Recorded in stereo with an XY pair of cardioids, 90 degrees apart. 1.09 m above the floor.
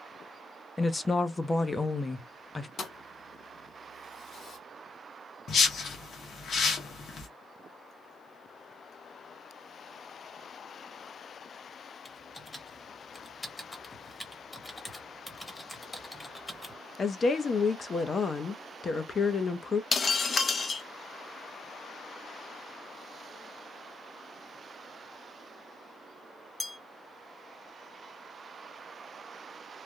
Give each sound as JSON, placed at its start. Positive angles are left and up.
{"t": 0.8, "sound": "a woman speaking", "azimuth_deg": 20, "distance_m": 0.7}
{"t": 2.8, "sound": "a thud", "azimuth_deg": 60, "distance_m": 1.3}
{"t": 5.5, "sound": "a whoosh", "azimuth_deg": 65, "distance_m": 1.0}
{"t": 12.1, "sound": "typing on a keyboard", "azimuth_deg": 10, "distance_m": 1.1}
{"t": 17.0, "sound": "a woman speaking", "azimuth_deg": 40, "distance_m": 0.8}
{"t": 19.9, "sound": "breaking glass", "azimuth_deg": 40, "distance_m": 0.6}
{"t": 26.6, "sound": "a bell", "azimuth_deg": 15, "distance_m": 0.6}